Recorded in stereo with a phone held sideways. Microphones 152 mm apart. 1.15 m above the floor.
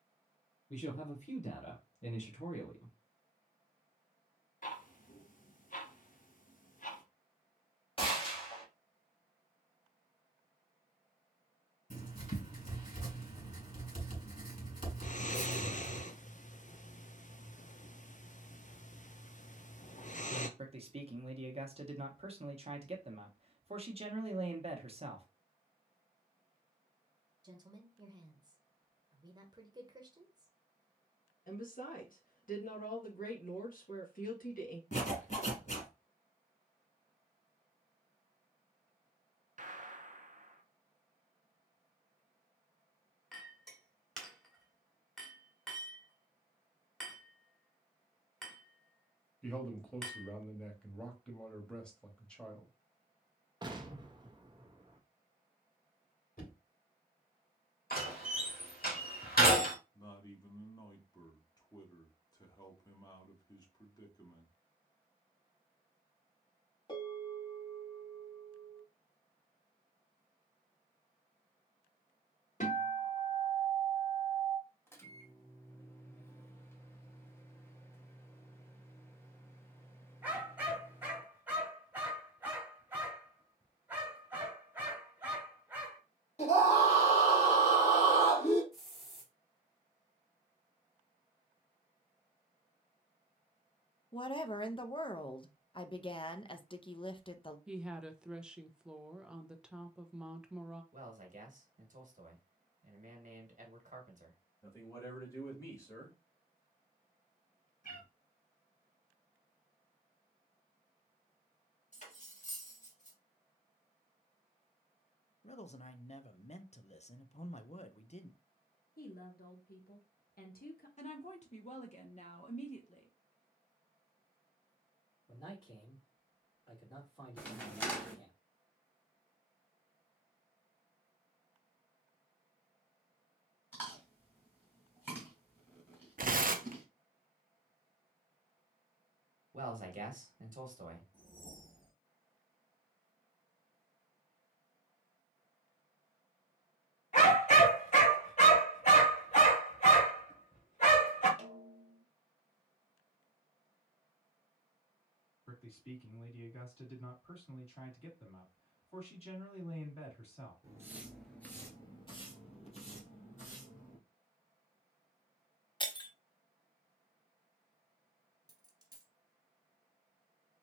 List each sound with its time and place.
0.7 s a man speaking: 50° left (ahead or behind), 0.9 m
4.6 s ticking: 60° left (ahead or behind), 0.8 m
8.0 s a gunshot: 35° left (ahead or behind), 1.6 m
11.9 s writing: 65° left (ahead or behind), 3 m
15.0 s snoring: 55° left (ahead or behind), 0.5 m
20.6 s a man speaking: 40° right (ahead or behind), 1.0 m
27.4 s a woman speaking: 25° right (ahead or behind), 0.9 m
31.5 s a woman speaking: 65° left (ahead or behind), 1.6 m
34.9 s a zipper: 55° left (ahead or behind), 1.9 m
39.6 s a gunshot: 55° right (ahead or behind), 0.7 m
43.3 s a clink: 5° left (ahead or behind), 1.3 m
49.4 s a man speaking: 5° left (ahead or behind), 1.6 m
53.6 s an explosion: 30° right (ahead or behind), 0.8 m
56.4 s knocking: 70° left (ahead or behind), 2.0 m
57.9 s a door slam: 80° left, 1.7 m
59.9 s a man speaking: 25° left (ahead or behind), 1.4 m
66.9 s a bell: 30° left (ahead or behind), 2 m
72.6 s a guitar: 55° left (ahead or behind), 2.5 m
74.9 s a microwave: 15° left (ahead or behind), 1.0 m
80.2 s a dog barking: 10° right (ahead or behind), 1.2 m
86.4 s a scream: 45° left (ahead or behind), 2.5 m
88.7 s a hiss: centre (ahead or behind), 1.2 m
94.1 s a woman speaking: 35° left (ahead or behind), 0.6 m
97.7 s a woman speaking: 5° right (ahead or behind), 0.7 m
100.9 s a man speaking: 55° right (ahead or behind), 1.5 m
104.6 s a man speaking: 20° left (ahead or behind), 2 m
107.8 s a cat meowing: 60° left (ahead or behind), 3 m
111.9 s cutlery clinking: 50° left (ahead or behind), 1.4 m
115.4 s a man speaking: 45° left (ahead or behind), 0.5 m
119.0 s a woman speaking: 80° left, 0.9 m
121.0 s a woman speaking: 50° left (ahead or behind), 0.7 m
125.3 s a man speaking: 30° left (ahead or behind), 2 m
127.4 s a crack: 10° left (ahead or behind), 1.8 m
133.7 s chewing: 15° left (ahead or behind), 2 m
136.2 s tearing paper: 65° right (ahead or behind), 0.5 m
139.5 s a man speaking: 55° right (ahead or behind), 1.4 m
141.1 s a whoosh: 65° left (ahead or behind), 1.2 m
147.1 s a dog barking: 50° left (ahead or behind), 1.6 m
151.4 s a snare drum: 45° right (ahead or behind), 0.7 m
155.5 s a man speaking: 40° left (ahead or behind), 2.5 m
160.6 s footsteps: 25° right (ahead or behind), 1.2 m; by 164.0 s 60° left (ahead or behind), 3 m
165.8 s breaking glass: 30° left (ahead or behind), 0.6 m
168.5 s a dropped coin: 25° right (ahead or behind), 1.7 m